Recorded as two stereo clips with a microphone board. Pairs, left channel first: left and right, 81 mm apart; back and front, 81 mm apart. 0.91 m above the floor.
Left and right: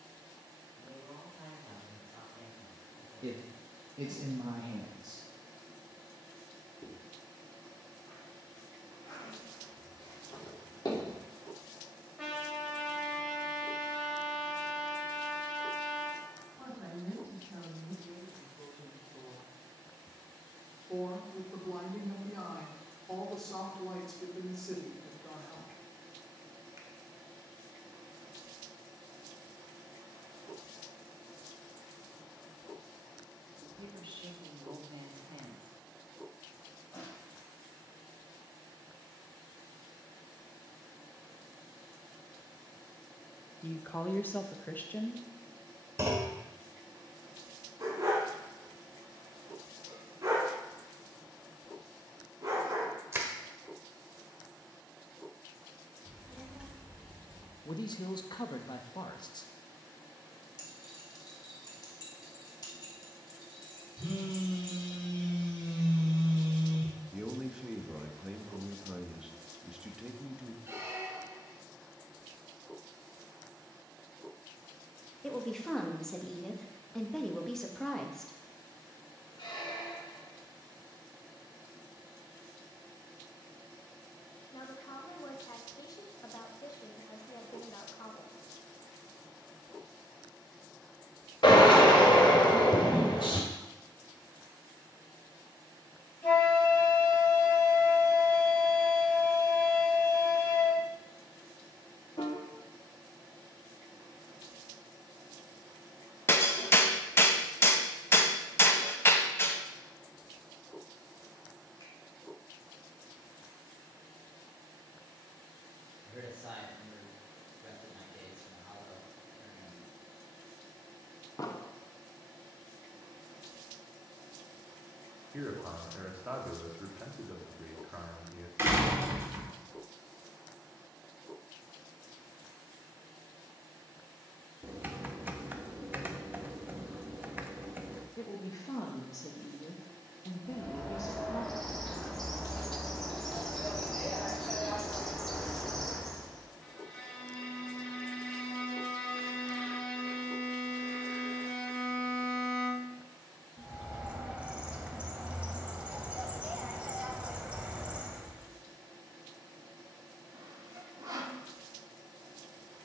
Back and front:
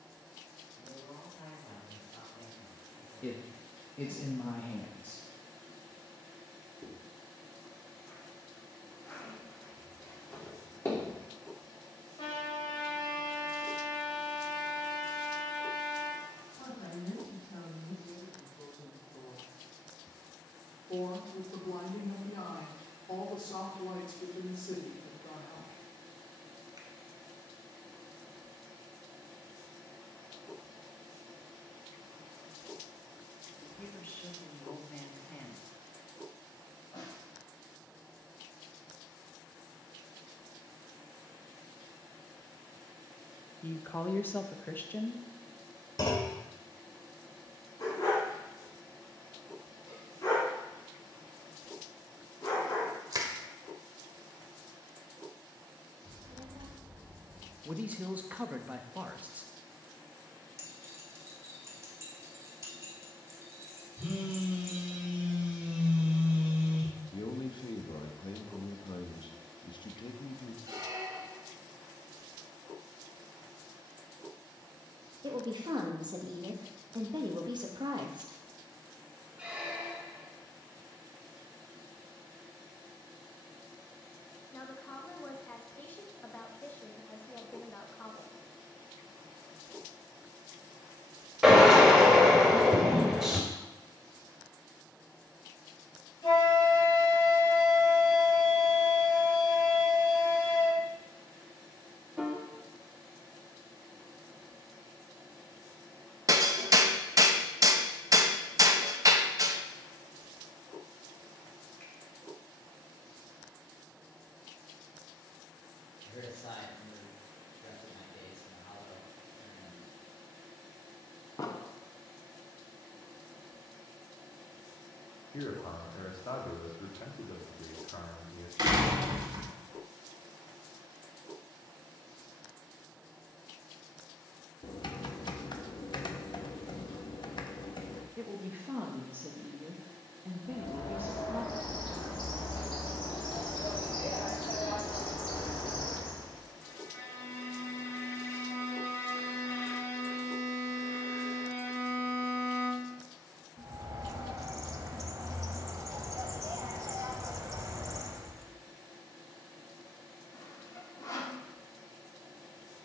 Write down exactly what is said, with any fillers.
It, it's in my hands. For with the blinding of the eye, all the soft lights within the city have gone out. The paper shaking the old man's hand. You call yourself a Christian? Were these hills covered by forests? The only favor I claim from your kindness is to take me to... It will be fun, said Edith, and Betty will be surprised. Now the cobbler was as patient about fishing as he had been about cobbling. I heard a sigh and redirected my gaze from the hollow turning. Hereupon Aristobulus repented of the great crime he had committed. It will be fun, said Edith, and Betty will be surprised.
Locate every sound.
0.8 s a man speaking: 155° right, 4.5 m
3.2 s a man speaking: 115° right, 0.9 m
6.8 s a zipper: 120° left, 3 m
12.2 s a trumpet: 175° right, 2.5 m
16.6 s a woman speaking: 155° right, 5 m
18.0 s a drawer: 155° right, 2.5 m
20.9 s a woman speaking: 175° left, 2.5 m
26.8 s a finger snap: 35° right, 1.3 m
33.6 s a woman speaking: 110° right, 1.2 m
36.9 s a snare drum: 150° left, 4.5 m
43.6 s a woman speaking: 135° left, 0.8 m
46.0 s a clunk: 145° right, 1.4 m
47.8 s a dog barking: 135° right, 3.5 m
53.1 s crushing: 35° right, 1.2 m
56.0 s a child speaking: 10° right, 1.3 m
57.6 s a man speaking: 70° left, 0.8 m
60.6 s keys jangling: 55° left, 1.6 m
64.0 s a phone buzzing: 75° left, 2 m
67.1 s a man speaking: 170° right, 0.9 m
70.7 s a squeak: 35° right, 1.5 m
75.2 s a woman speaking: 5° left, 1.2 m
79.4 s a squeak: 80° left, 1.7 m
84.5 s a woman speaking: 115° left, 1.2 m
91.4 s a drill: 85° left, 2.5 m
96.2 s a flute: 155° left, 4.5 m
102.2 s a piano: 85° left, 1.0 m
106.3 s hammering: 35° left, 0.7 m
111.8 s a finger snap: 115° left, 3.5 m
116.0 s a man speaking: 165° right, 2.5 m
121.4 s an explosion: 135° left, 0.5 m
125.3 s a man speaking: 165° right, 1.5 m
128.6 s a door slam: 30° right, 1.6 m
134.6 s typing on a keyboard: 155° right, 0.7 m
138.2 s a woman speaking: 60° left, 1.4 m
140.4 s a bird: 175° left, 1.7 m
146.6 s a violin: 155° left, 1.0 m
153.6 s a bird: 25° right, 0.9 m
160.3 s sawing: 130° right, 1.0 m